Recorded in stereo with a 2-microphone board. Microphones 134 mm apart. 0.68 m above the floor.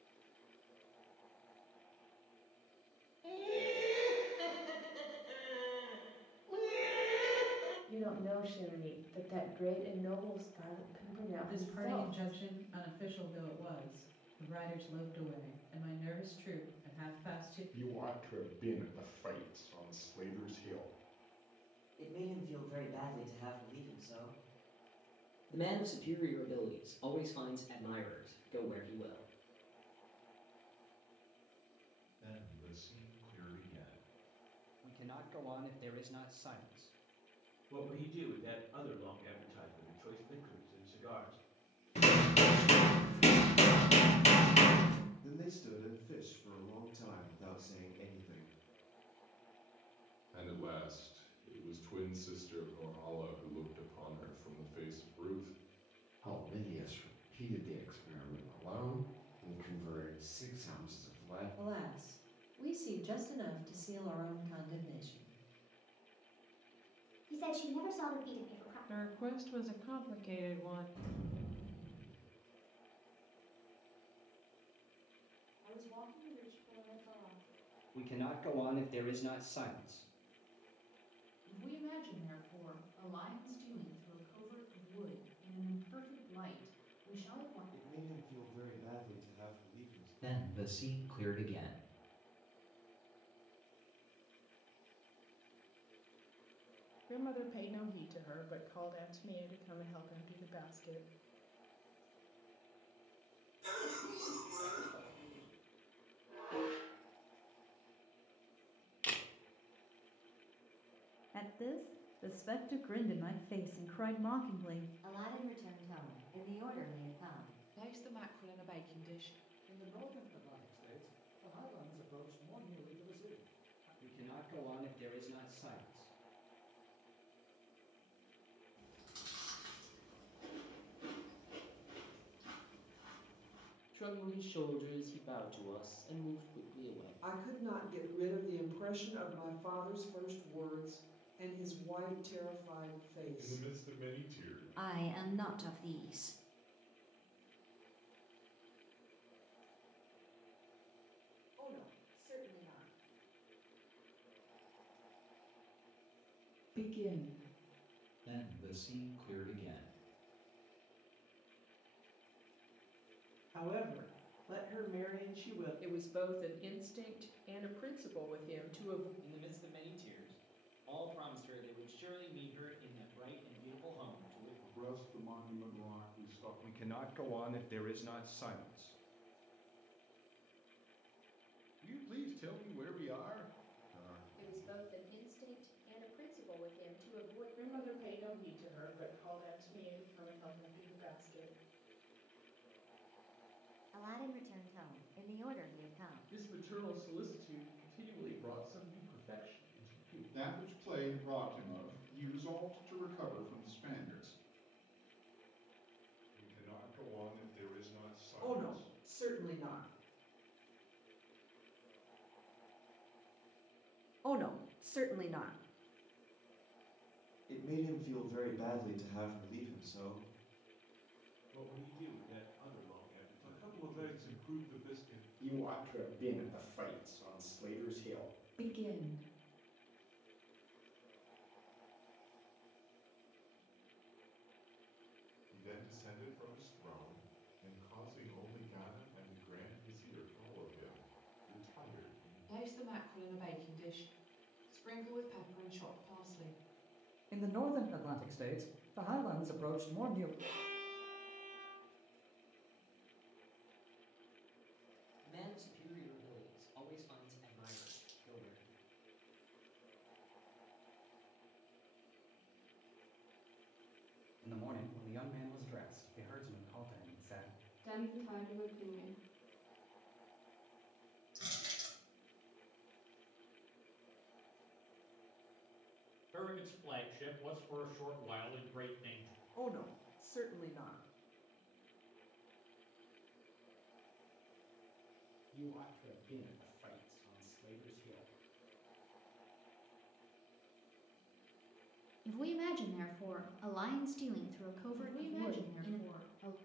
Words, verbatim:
You don't know, Sherry, that that great and noble Scarlet Pimpernel This himself... parting injunction, unofficial though it was, the riders loped away, and my nervous troop, at half past two... You ought to have been at the fight on Slater's Hill. It made him feel very badly to have to leave him so. The man of superior abilities always finds admirers, go where he will. Then we would see clearly again. We cannot go on if there is not silence. What would he do with that other long advertisement of choice liquors and cigars? Then they stood and fished for a long time without saying anything. And at last, it was twin sister of Norhala who looked upon her from the face of Ruth. Helminius repeated the experiment alone and converted six ounces of lead. Alas, we see just enough to seal our own condemnation. He said she never saw the beat of paper crop. Her request was a complicated one. I was walking the ridge before I fell off. We cannot go on if there is not silence. If we imagine, therefore, a lion stealing through a covert of wood in an imperfect light, we shall at once... It made him feel very badly to have to leave him. Then the scene cleared again. Grandmother paid no heed to her, but called Aunt Mia to come and help empty the basket. At this, the spectre grinned in my face and cried mockingly. Aladdin returned home, in the orderly and calm. Place the mackerel in a baking dish. In the northern Atlantic states, the highlands approached more nearly to the sea. We cannot go on if there is not silence. Shrugging his shoulders, he bowed to us and moved quickly away. I could not get rid of the impression of my father's first words and his white, terrified face. In the midst of many tears. I am not of these. Oh no, certainly not. Begin. Then the scene cleared again. However, let her marry and she will. It was both an instinct and a principle with him to avoid. In the midst of many tears, all promised her they would surely meet her in that bright and beautiful home to which abreast the monument rock we stopped. We cannot go on if there is not silence. Will you please tell me where we are? Uh, it was both an instinct and a principle with him to avoid. Grandmother paid no heed to her, but called Aunt Mia to come and help empty the basket. Aladdin returned home, in the order he had come. This maternal solicitude continually brought some new perfection into view. That which play had robbed him of, he resolved to recover from the Spaniards. We cannot go on if there is not silence. Oh no, certainly not. Oh no, certainly not. It made him feel very badly to have her leave him so. What would he do with that other long advertisement? A couple of eggs improved the biscuit. You ought to have been at the fights on Slater's Hill. Begin. He then descended from his throne, and causing only Ghana and the Grand Vizier follow him, retired. Place the mackerel in a baking dish. Sprinkle with pepper and chopped parsley. In the northern Atlantic states, the highlands approached more nearly. A man of superior abilities always finds admirers, go where he will. In the morning, when the young man was dressed, a herdsman called to him and said, Stand the tide of opinion. Farragut's flagship was for a short while in great danger. Oh no, certainly not. You ought to have been at the fights on Slater's Hill. If we imagine, therefore, a lion stealing through a covert of wood in a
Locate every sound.
3.2 s laughter: centre (ahead or behind), 1.4 m
7.9 s a woman speaking: 5° right (ahead or behind), 1.3 m
11.4 s a woman speaking: 15° right (ahead or behind), 2.5 m
17.7 s a man speaking: centre (ahead or behind), 1.1 m
22.0 s a man speaking: 5° right (ahead or behind), 1.7 m
25.5 s a man speaking: 40° left (ahead or behind), 1.0 m
32.2 s a man speaking: 30° right (ahead or behind), 3 m
34.8 s a man speaking: 35° right (ahead or behind), 0.6 m
37.7 s a man speaking: 35° right (ahead or behind), 1.9 m
42.0 s hammering: 55° left (ahead or behind), 0.7 m
45.2 s a man speaking: 30° left (ahead or behind), 0.9 m
50.3 s a man speaking: 30° right (ahead or behind), 1.8 m
56.2 s a man speaking: 15° right (ahead or behind), 1.0 m
61.6 s a woman speaking: 30° right (ahead or behind), 1.3 m
67.3 s a woman speaking: 25° left (ahead or behind), 1.3 m
68.9 s a woman speaking: centre (ahead or behind), 0.9 m
71.0 s an explosion: 50° right (ahead or behind), 2 m
75.6 s a woman speaking: 30° right (ahead or behind), 2 m
77.9 s a man speaking: 60° left (ahead or behind), 1.1 m
81.5 s a woman speaking: 15° left (ahead or behind), 1.8 m
87.7 s a man speaking: 30° right (ahead or behind), 1.0 m
90.2 s a man speaking: 5° left (ahead or behind), 2 m
97.1 s a woman speaking: 25° left (ahead or behind), 0.5 m
103.6 s a cough: 55° right (ahead or behind), 2.5 m
106.3 s dishes clattering: 5° right (ahead or behind), 3 m
109.0 s a camera shutter: 15° left (ahead or behind), 0.5 m
111.3 s a woman speaking: 15° left (ahead or behind), 0.5 m
115.0 s a woman speaking: 35° right (ahead or behind), 1.5 m
117.8 s a woman speaking: 5° left (ahead or behind), 0.7 m
119.7 s a man speaking: 40° right (ahead or behind), 1.9 m
124.0 s a man speaking: 70° right (ahead or behind), 2 m
128.8 s chewing: 35° right (ahead or behind), 1.6 m
133.9 s a woman speaking: 40° left (ahead or behind), 0.8 m
137.2 s a woman speaking: 50° right (ahead or behind), 1.3 m
143.4 s a man speaking: 75° right (ahead or behind), 1.8 m
144.8 s a woman speaking: 5° right (ahead or behind), 0.7 m
151.6 s a woman speaking: 70° right (ahead or behind), 1.7 m
156.8 s a woman speaking: 70° right (ahead or behind), 2 m
158.2 s a man speaking: 50° right (ahead or behind), 1.5 m
163.5 s a woman speaking: 35° right (ahead or behind), 1.8 m
165.8 s a woman speaking: 10° right (ahead or behind), 0.9 m
169.2 s a man speaking: 40° right (ahead or behind), 1.2 m
174.6 s a man speaking: 35° right (ahead or behind), 1.6 m
176.6 s a man speaking: 10° left (ahead or behind), 0.6 m
181.8 s a man speaking: 10° right (ahead or behind), 0.7 m
184.4 s a woman speaking: 20° left (ahead or behind), 1.1 m
187.6 s a woman speaking: 25° right (ahead or behind), 1.6 m
193.9 s a woman speaking: 20° right (ahead or behind), 0.5 m
196.3 s a woman speaking: 20° right (ahead or behind), 0.9 m
200.3 s a man speaking: 55° right (ahead or behind), 2.0 m
206.3 s a man speaking: 75° right (ahead or behind), 1.9 m
208.4 s a woman speaking: 50° right (ahead or behind), 2.0 m
214.2 s a woman speaking: 10° right (ahead or behind), 0.5 m
217.5 s a man speaking: 30° left (ahead or behind), 1.0 m
221.5 s a man speaking: 35° right (ahead or behind), 2.5 m
223.4 s a man speaking: 30° right (ahead or behind), 2 m
225.4 s a man speaking: 45° right (ahead or behind), 1.4 m
228.6 s a woman speaking: 10° right (ahead or behind), 1.3 m
235.5 s a man speaking: 50° right (ahead or behind), 1.9 m
242.5 s a woman speaking: centre (ahead or behind), 2.5 m
247.3 s a man speaking: 20° right (ahead or behind), 0.6 m
250.4 s a violin: 75° right (ahead or behind), 0.5 m
255.2 s a man speaking: 5° left (ahead or behind), 2 m
257.6 s crumpling: 65° right (ahead or behind), 1.2 m
264.4 s a man speaking: 10° right (ahead or behind), 1.2 m
267.8 s a woman speaking: 50° right (ahead or behind), 3 m
271.4 s crushing: 35° right (ahead or behind), 2 m
276.3 s a man speaking: 10° right (ahead or behind), 2.0 m
279.6 s a woman speaking: 15° left (ahead or behind), 0.7 m
285.5 s a man speaking: 50° right (ahead or behind), 1.7 m
292.2 s a woman speaking: centre (ahead or behind), 0.9 m
295.0 s a woman speaking: 50° left (ahead or behind), 0.7 m